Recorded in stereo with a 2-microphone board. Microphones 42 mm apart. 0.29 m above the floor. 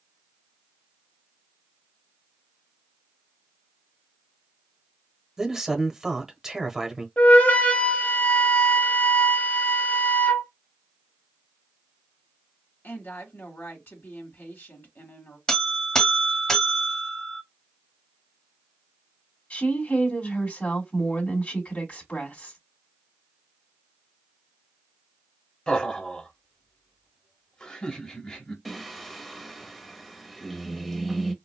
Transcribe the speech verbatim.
Then a sudden thought terrified me. And I've no right to be impatient and interrupt. She hated herself more than she could express.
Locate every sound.
5.4 s a man speaking: 10° right (ahead or behind), 0.9 m
7.2 s a flute: 40° left (ahead or behind), 0.8 m
12.8 s a woman speaking: 55° left (ahead or behind), 1.5 m
15.5 s a buzzer: 15° left (ahead or behind), 1.2 m
19.5 s a woman speaking: 40° left (ahead or behind), 1.8 m
25.7 s laughter: 20° left (ahead or behind), 0.9 m
28.6 s singing: centre (ahead or behind), 0.6 m